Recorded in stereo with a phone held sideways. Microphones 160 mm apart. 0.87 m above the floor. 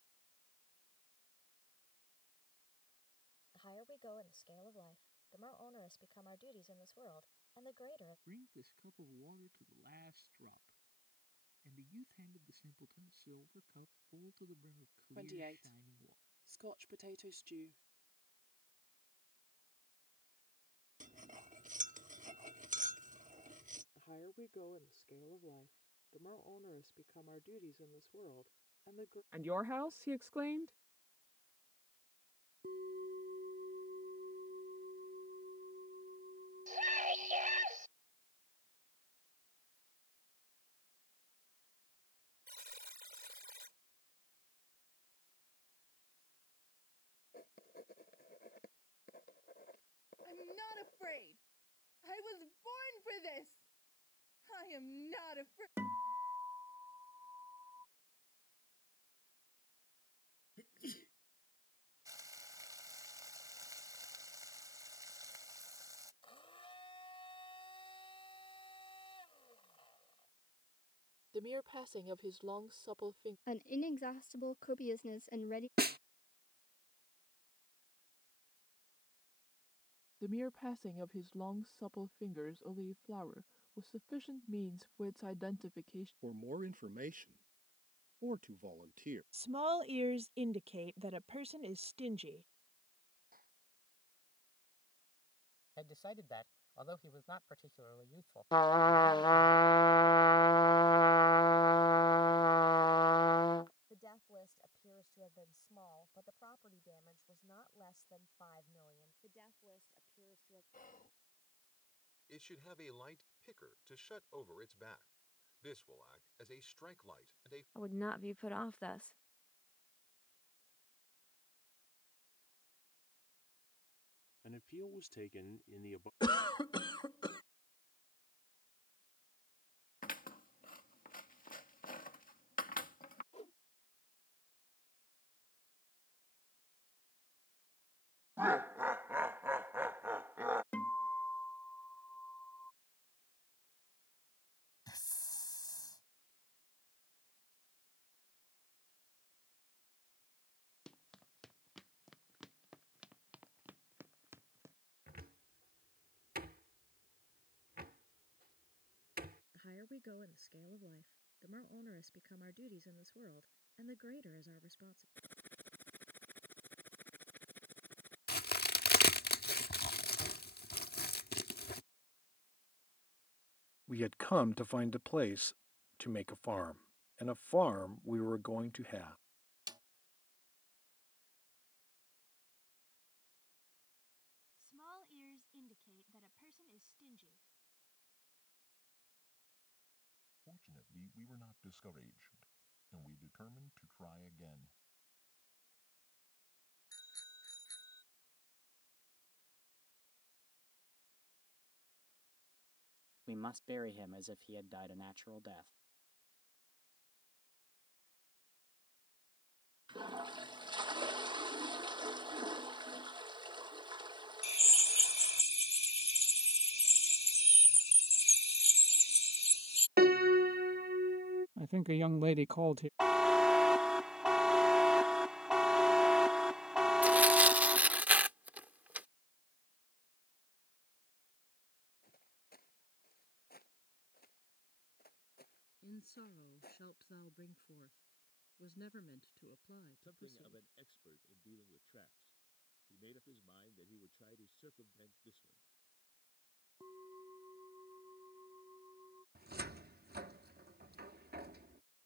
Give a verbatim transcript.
The higher we go in the scale of life, the more onerous become our duties in this world, and the greater... Drink this cup of water to the last drop. And the youth handed the simpleton a silver cup full to the brim of clear, twenty-eight. Shining water. Scotch potato stew. The higher we go in the scale of life, the more onerous become our duties in this world, and the... Gr and your house? He exclaimed. I'm not afraid. I was born for this. I am not afraid. The mere passing of his long, supple fingers. An inexhaustible copiousness and ready... The mere passing of his long, supple fingers over a flower was sufficient means for its identification. For more information, or to volunteer. Small ears indicate that a person is stingy. Had decided that, although he was not particularly youthful, the death list appears to have been small, but the property damage was not less than five million. The death list appears to have... It should have a light picker to shut over its back. This will act as a strike light and a... I would not be put off thus. An appeal was taken in the above... The higher we go in the scale of life, the more onerous become our duties in this world, and the greater is our responsibility. We had come to find a place to make a farm, and a farm we were going to have. Small ears indicate that a person is stingy. Fortunately, we were not discouraged, and we determined to try again. We must bury him as if he had died a natural death. I think a young lady called here. In sorrow shalt thou bring forth was never meant to apply to something pussy. Of an expert in dealing with traps. He made up his mind that he would try to circumvent this one.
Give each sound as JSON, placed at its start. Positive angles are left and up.
{"t": 3.5, "sound": "a woman speaking", "side_deg": 30}
{"t": 8.3, "sound": "a man speaking", "side_deg": -80}
{"t": 15.2, "sound": "a woman speaking", "side_deg": -70}
{"t": 21.0, "sound": "cutlery clinking", "side_deg": -55}
{"t": 23.9, "sound": "a woman speaking", "side_deg": 60}
{"t": 29.3, "sound": "a woman speaking", "side_deg": -15}
{"t": 32.6, "sound": "a bell", "side_deg": -75}
{"t": 36.7, "sound": "a scream", "side_deg": -55}
{"t": 42.5, "sound": "a buzzer", "side_deg": -75}
{"t": 47.3, "sound": "writing", "side_deg": 75}
{"t": 50.2, "sound": "a shout", "side_deg": 20}
{"t": 55.8, "sound": "a guitar", "side_deg": -15}
{"t": 60.6, "sound": "a sneeze", "side_deg": 65}
{"t": 62.0, "sound": "frying", "side_deg": -20}
{"t": 66.2, "sound": "a blender", "side_deg": 35}
{"t": 71.3, "sound": "a woman speaking", "side_deg": -30}
{"t": 73.5, "sound": "a woman speaking", "side_deg": 55}
{"t": 75.8, "sound": "a snare drum", "side_deg": -75}
{"t": 80.2, "sound": "a woman speaking", "side_deg": 0}
{"t": 86.2, "sound": "a man speaking", "side_deg": -55}
{"t": 89.3, "sound": "a woman speaking", "side_deg": -40}
{"t": 93.3, "sound": "a gunshot", "side_deg": -65}
{"t": 95.8, "sound": "a man speaking", "side_deg": 25}
{"t": 98.5, "sound": "a trumpet", "side_deg": 30}
{"t": 103.9, "sound": "a woman speaking", "side_deg": 25}
{"t": 109.2, "sound": "a woman speaking", "side_deg": 10}
{"t": 110.7, "sound": "whispering", "side_deg": 60}
{"t": 112.3, "sound": "a man speaking", "side_deg": 5}
{"t": 117.8, "sound": "a woman speaking", "side_deg": 10}
{"t": 124.4, "sound": "a man speaking", "side_deg": 70}
{"t": 126.2, "sound": "a cough", "side_deg": 30}
{"t": 130.0, "sound": "scissors", "side_deg": 60}
{"t": 133.3, "sound": "a whoosh", "side_deg": 45}
{"t": 138.4, "sound": "laughter", "side_deg": -15}
{"t": 140.7, "sound": "a guitar", "side_deg": 10}
{"t": 144.9, "sound": "a hiss", "side_deg": 25}
{"t": 150.9, "sound": "running footsteps", "side_deg": 5}
{"t": 155.1, "sound": "a cupboard door", "side_deg": -70}
{"t": 159.5, "sound": "a woman speaking", "side_deg": -80}
{"t": 165.2, "sound": "typing on a keyboard", "side_deg": 10}
{"t": 168.3, "sound": "a crack", "side_deg": 85}
{"t": 173.9, "sound": "a man speaking", "side_deg": 10}
{"t": 179.7, "sound": "a snare drum", "side_deg": -25}
{"t": 184.6, "sound": "a woman speaking", "side_deg": -5}
{"t": 190.5, "sound": "a man speaking", "side_deg": 0}
{"t": 196.9, "sound": "a bicycle bell", "side_deg": 20}
{"t": 203.3, "sound": "a man speaking", "side_deg": -30}
{"t": 209.9, "sound": "a toilet flushing", "side_deg": -30}
{"t": 214.4, "sound": "a drill", "side_deg": 40}
{"t": 220.0, "sound": "a piano", "side_deg": -75}
{"t": 221.6, "sound": "a woman speaking", "side_deg": -40}
{"t": 223.0, "sound": "a buzzer", "side_deg": -5}
{"t": 227.0, "sound": "tearing paper", "side_deg": -10}
{"t": 232.0, "sound": "footsteps", "side_deg": 70}
{"t": 235.8, "sound": "a woman speaking", "side_deg": 85}
{"t": 240.0, "sound": "a man speaking", "side_deg": 30}
{"t": 246.8, "sound": "a bell", "side_deg": -20}
{"t": 249.3, "sound": "a cupboard door", "side_deg": -80}